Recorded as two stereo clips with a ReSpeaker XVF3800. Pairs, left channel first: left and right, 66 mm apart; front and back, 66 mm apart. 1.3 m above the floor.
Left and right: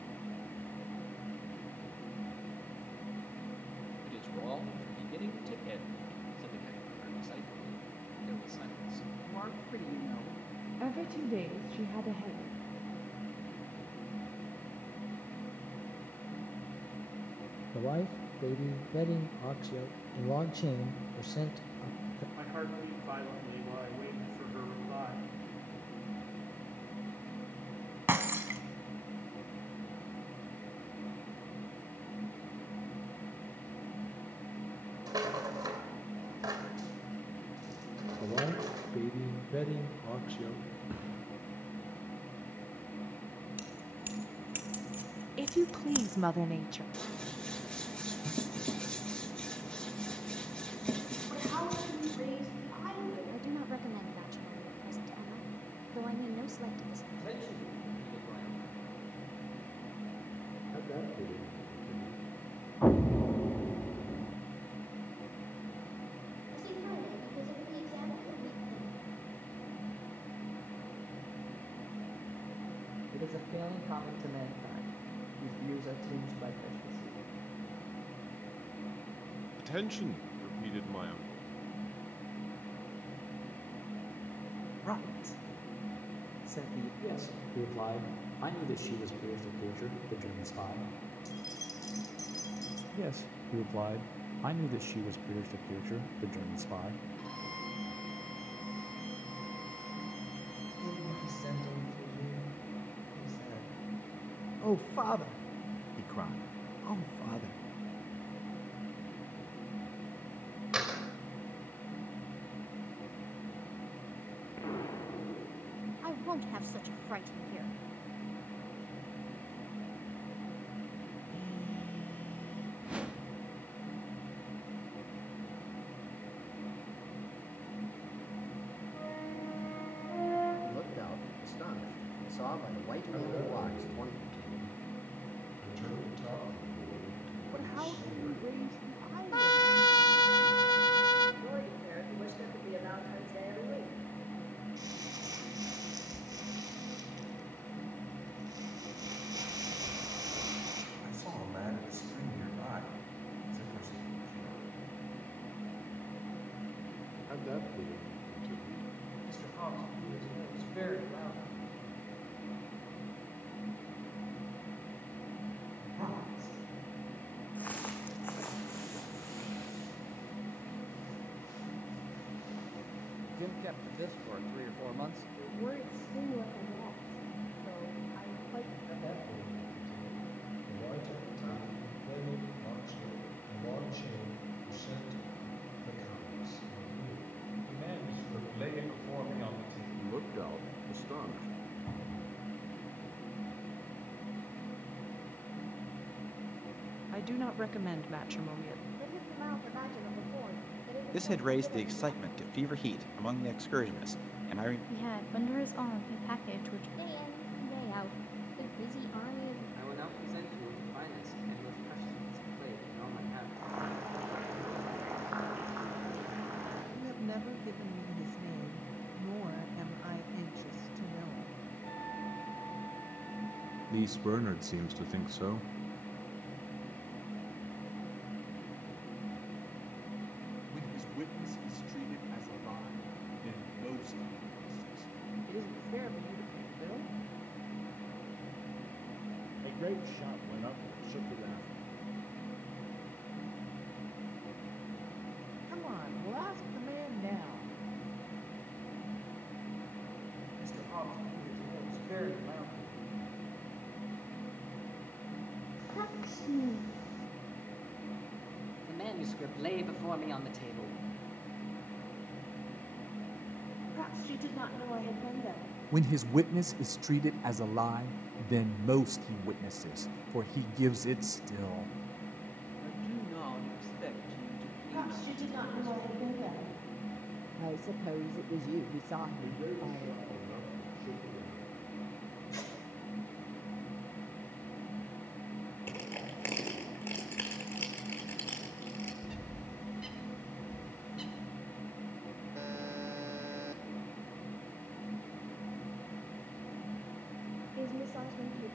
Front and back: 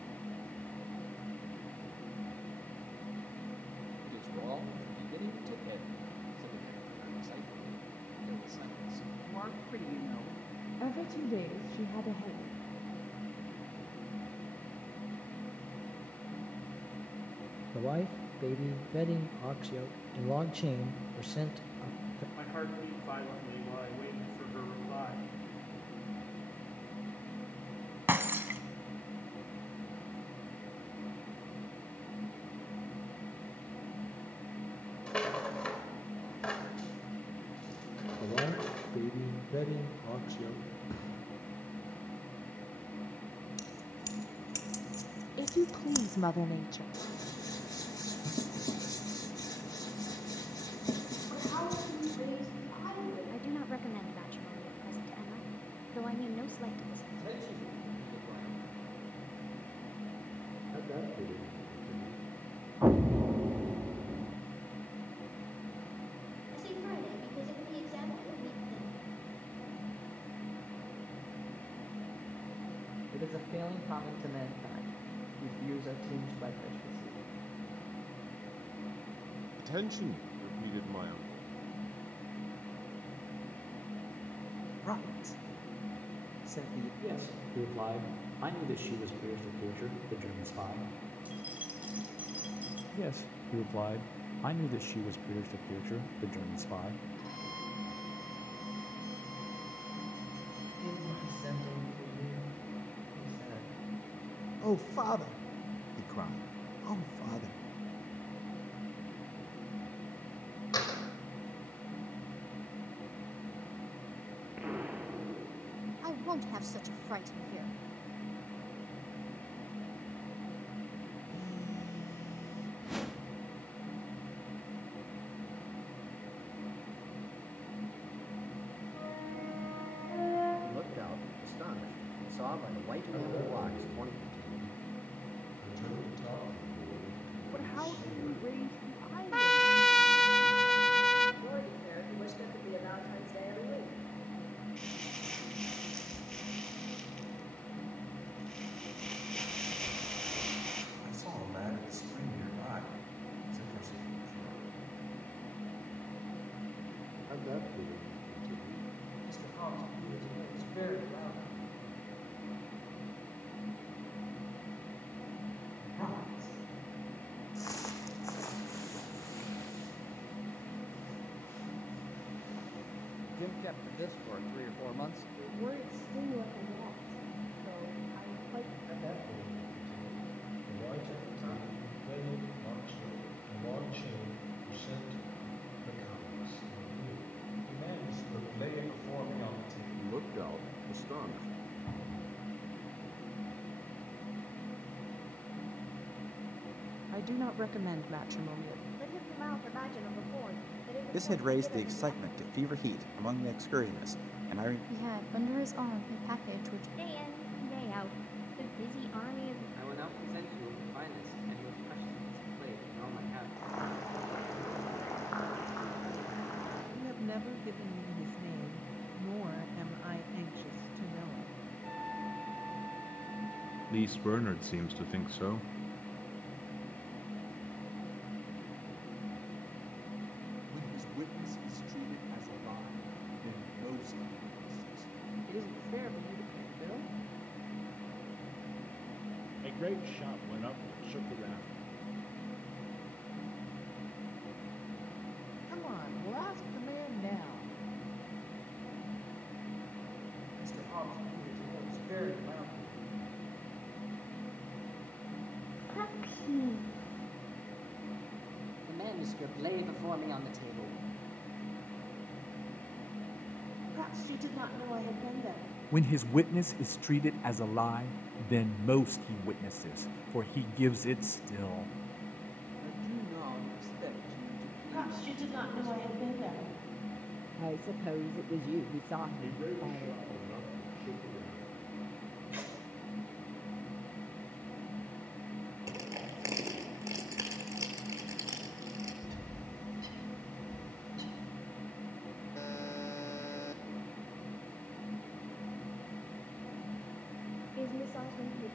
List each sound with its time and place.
4.0 s a man speaking: 170° left, 2.5 m
9.3 s a woman speaking: 55° left, 2.5 m
10.8 s a woman speaking: 20° right, 1.3 m
17.7 s a man speaking: 100° left, 0.7 m
22.4 s a man speaking: 50° right, 4.5 m
28.1 s breaking glass: 135° right, 1.8 m
35.1 s a rattle: 75° right, 3.5 m
38.2 s a man speaking: 20° left, 1.6 m
40.9 s a thud: 30° right, 5.5 m
43.6 s keys jangling: 30° right, 2 m
45.4 s a woman speaking: 5° right, 0.7 m
46.9 s scissors: 15° left, 2 m
51.3 s a woman speaking: 10° right, 9.5 m
53.3 s a woman speaking: 65° right, 1.6 m
57.1 s a man speaking: 150° left, 4.5 m
60.7 s a man speaking: 135° left, 3 m
62.8 s an explosion: 140° left, 1.0 m
66.5 s a woman speaking: 95° right, 6 m
73.1 s a man speaking: 110° right, 2 m
79.6 s a man speaking: 175° right, 0.6 m
84.7 s a woman speaking: 35° left, 1.8 m
87.0 s a man speaking: 125° left, 4 m
91.2 s keys jangling: 115° left, 3 m
92.9 s a man speaking: 45° right, 0.9 m
97.2 s a violin: 15° left, 8 m
100.7 s a woman speaking: 110° left, 6 m
104.6 s a man speaking: 25° left, 1.1 m
110.7 s a door slam: 10° right, 5.5 m
114.6 s an explosion: 115° left, 0.6 m
116.0 s a woman speaking: 150° right, 0.6 m
121.3 s a phone buzzing: 30° left, 1.2 m
122.8 s a whoosh: 105° right, 0.7 m
128.9 s a flute: 40° left, 9 m
130.6 s a man speaking: 130° left, 2.5 m
133.1 s a man speaking: 10° right, 6.5 m
137.5 s a woman speaking: 60° right, 0.6 m
139.3 s a trumpet: 85° left, 0.8 m
141.4 s a woman speaking: 35° right, 4 m
144.8 s crumpling: 80° right, 4.5 m
150.9 s a man speaking: 140° right, 7 m
157.3 s a man speaking: 170° right, 2.5 m
159.2 s a woman speaking: 15° left, 6 m
165.8 s a woman speaking: 70° right, 8.5 m
167.6 s footsteps: 25° left, 3.5 m; by 174.3 s 60° left, 10.5 m
173.4 s a man speaking: 45° right, 0.7 m
175.4 s a woman speaking: 150° left, 2.5 m
178.9 s a man speaking: 110° left, 6 m
180.7 s a man speaking: 65° left, 7 m
187.7 s a man speaking: 25° right, 6.5 m
190.0 s a man speaking: 140° right, 1.6 m
191.9 s a cupboard door: 45° left, 4.5 m
197.1 s a woman speaking: 170° right, 0.7 m
199.0 s a woman speaking: 80° right, 1.3 m
201.1 s a man speaking: 170° left, 0.6 m
204.9 s a woman speaking: 150° left, 1.0 m
207.0 s a woman speaking: 70° left, 1.2 m
209.8 s a man speaking: 125° right, 4 m
213.6 s boiling: 40° right, 9 m
216.9 s a woman speaking: 125° right, 1.0 m
221.8 s a trumpet: 100° left, 10 m
223.9 s a man speaking: 70° right, 0.7 m
230.7 s a man speaking: 170° right, 2 m
235.5 s a woman speaking: 135° right, 1.7 m
239.6 s a man speaking: 105° right, 1.5 m
245.7 s a woman speaking: 40° right, 1.5 m
250.6 s a woman speaking: 135° right, 6 m
255.8 s a child speaking: 60° left, 1.5 m
258.9 s a man speaking: 170° left, 2.5 m
263.9 s a woman speaking: 145° left, 3.5 m
265.9 s a man speaking: 60° right, 0.6 m
272.8 s a woman speaking: 165° left, 2.5 m
274.9 s a woman speaking: 105° right, 9 m
277.6 s a woman speaking: 120° right, 0.5 m
279.4 s a man speaking: 105° right, 4 m
282.5 s tearing paper: 120° left, 7 m
285.9 s crushing: 145° left, 4 m
289.2 s a bird: 170° right, 3 m
292.6 s a buzzer: 40° right, 2.0 m
297.7 s a woman speaking: 55° right, 1.4 m